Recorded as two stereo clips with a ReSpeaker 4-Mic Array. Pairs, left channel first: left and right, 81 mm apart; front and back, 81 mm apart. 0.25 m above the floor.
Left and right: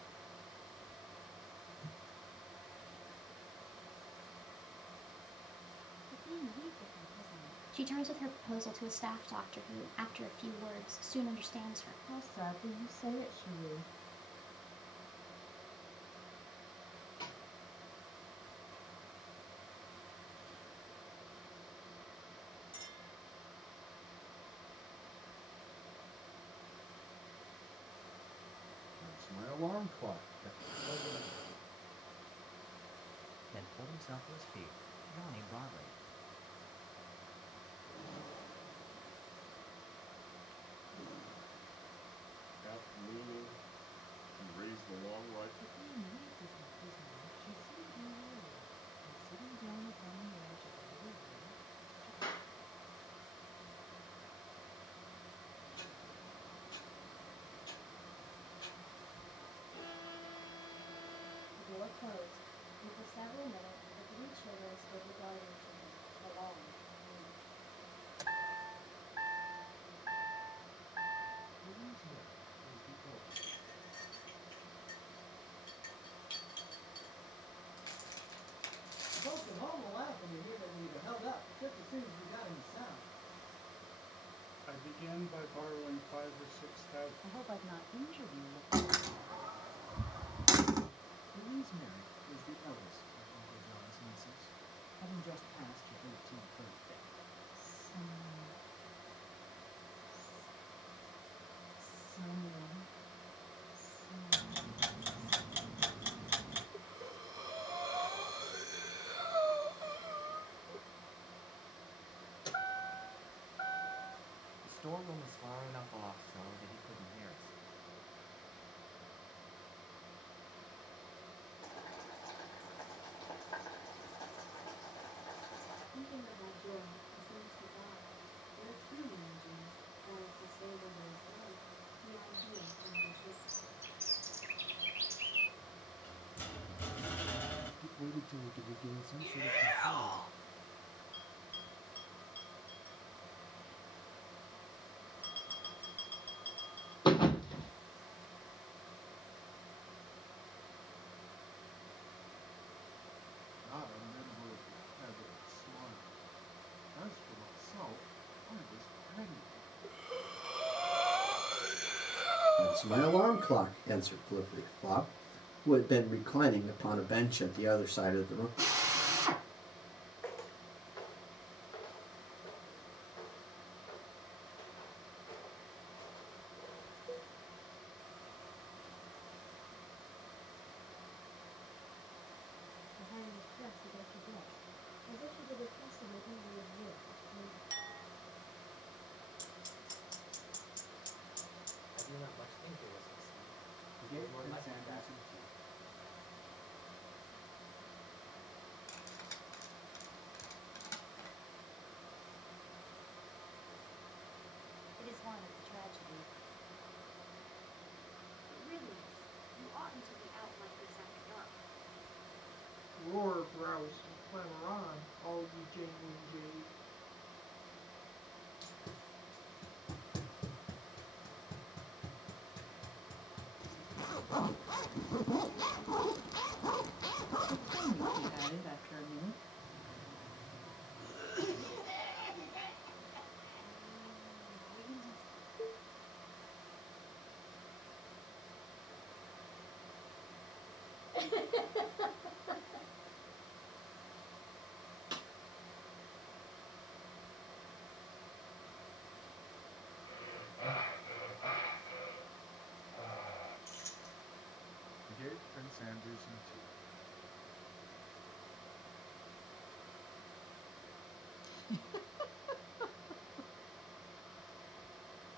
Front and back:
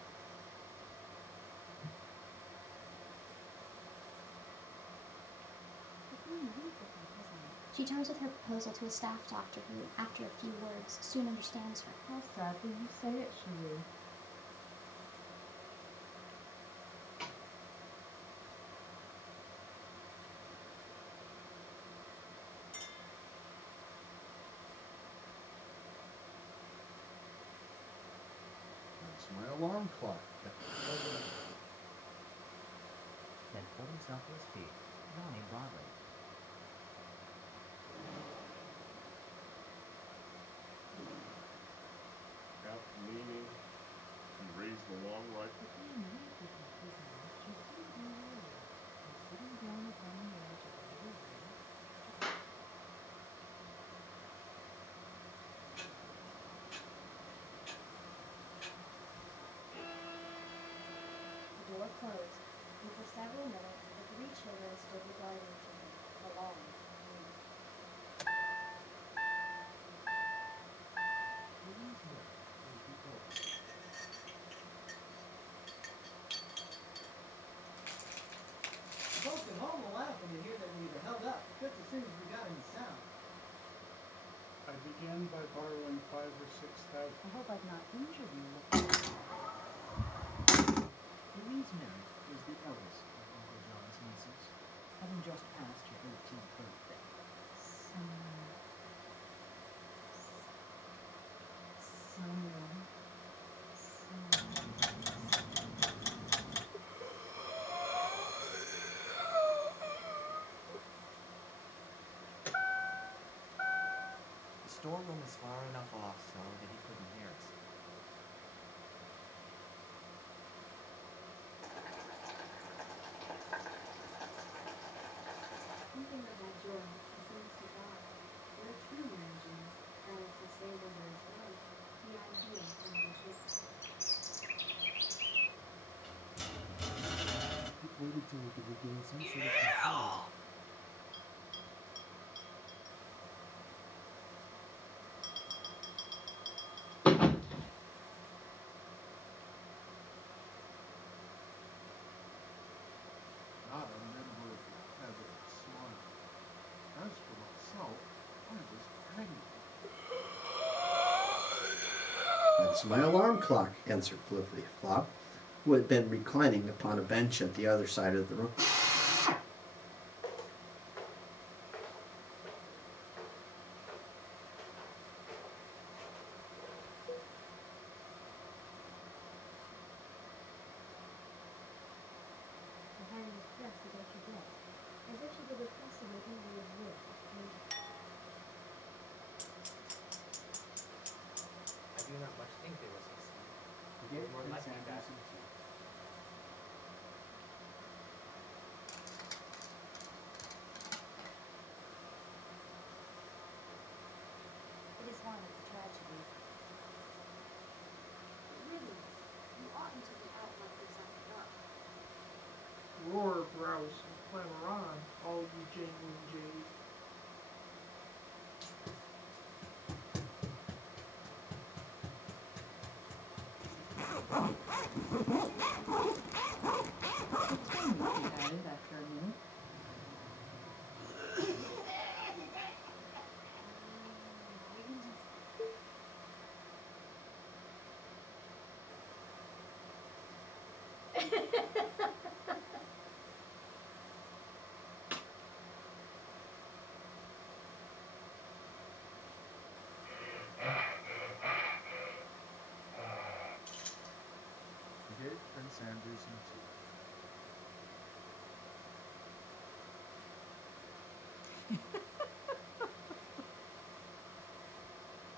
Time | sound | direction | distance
1.8 | a whoosh | 75° left | 1.2 m
6.1 | a woman speaking | straight behind | 1.1 m
7.7 | a woman speaking | 165° right | 1.6 m
12.1 | a woman speaking | 60° left | 1.7 m
17.2 | a snare drum | 95° left | 7.5 m
22.7 | a clink | 75° left | 4 m
29.0 | a man speaking | 100° right | 1.4 m
30.6 | snoring | 75° left | 2 m
33.5 | a man speaking | 170° left | 1.0 m
37.8 | a whoosh | 75° left | 6 m
42.6 | a man speaking | 110° left | 3.5 m
45.6 | a woman speaking | 10° left | 1.2 m
52.2 | a clap | 85° left | 2.5 m
55.7 | ticking | 95° left | 7.5 m
59.7 | a violin | 70° left | 5 m
61.6 | a woman speaking | 95° left | 6 m
68.2 | a chime | 75° right | 0.7 m
71.6 | a man speaking | 115° left | 3 m
73.3 | a clink | 90° left | 2.5 m
77.8 | a crack | 65° left | 4 m
79.2 | a man speaking | 85° left | 4 m
84.7 | a man speaking | 35° left | 1.5 m
87.2 | a woman speaking | 20° right | 1.1 m
88.7 | a door slam | 70° right | 1.7 m
91.3 | a man speaking | 70° left | 2 m
97.5 | whispering | 80° left | 5.5 m
104.3 | ticking | 35° right | 1.9 m
106.7 | breathing | 125° right | 1.2 m
112.5 | a chime | 65° left | 1.1 m
114.6 | a man speaking | 85° right | 1.2 m
121.6 | boiling | 85° left | 4.5 m
125.9 | a woman speaking | 80° left | 4 m
132.3 | a bird | 45° right | 0.6 m
135.6 | a rattle | 100° left | 1.5 m
137.8 | a man speaking | 155° right | 1.2 m
139.2 | a shout | 80° left | 3 m
141.1 | a bell | 155° left | 1.6 m
147.1 | a thud | 75° left | 1.3 m
153.6 | a man speaking | 60° right | 1.6 m
159.8 | breathing | 160° right | 1.0 m
162.6 | a man speaking | 90° left | 3.5 m
168.6 | a drill | 135° right | 2.5 m
170.2 | footsteps | 30° left | 1.0 m
177.1 | a cowbell | 25° right | 0.6 m
183.0 | a woman speaking | 110° left | 3.5 m
187.7 | a clink | 80° right | 1.9 m
189.4 | scissors | 105° left | 6 m
191.9 | a man speaking | 80° left | 5.5 m
194.0 | a man speaking | 35° right | 1.4 m
198.9 | cutlery clinking | 45° left | 2 m
205.0 | a woman speaking | 160° right | 1.3 m
208.5 | a woman speaking | 165° right | 3 m
213.0 | a woman speaking | 60° left | 3 m
218.6 | tape being pulled | 100° left | 6 m
223.6 | a zipper | 60° left | 0.6 m
227.5 | a woman speaking | 35° left | 1.5 m
229.6 | a cough | 130° left | 3 m
235.6 | a cowbell | 70° left | 3 m
241.1 | a giggle | 85° left | 7.5 m
245.1 | a snare drum | 115° right | 1.5 m
250.1 | breathing | 100° left | 5.5 m
253.7 | keys jangling | 65° left | 1.0 m
255.1 | a man speaking | 20° left | 1.5 m
261.4 | a giggle | 60° left | 0.7 m